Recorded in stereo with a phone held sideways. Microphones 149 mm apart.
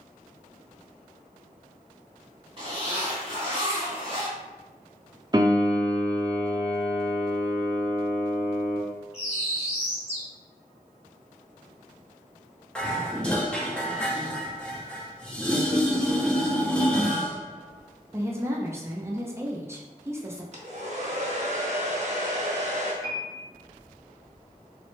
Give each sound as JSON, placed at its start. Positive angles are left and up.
{"t": 2.6, "sound": "a zipper", "side_deg": -40, "distance_m": 1.9}
{"t": 5.3, "sound": "a piano", "side_deg": -25, "distance_m": 0.5}
{"t": 9.1, "sound": "a bird", "side_deg": 40, "distance_m": 1.3}
{"t": 12.8, "sound": "dishes clattering", "side_deg": 5, "distance_m": 0.6}
{"t": 18.1, "sound": "a woman speaking", "side_deg": -15, "distance_m": 0.5}
{"t": 20.5, "sound": "a hair dryer", "side_deg": -50, "distance_m": 0.6}
{"t": 23.0, "sound": "a piano", "side_deg": 20, "distance_m": 0.9}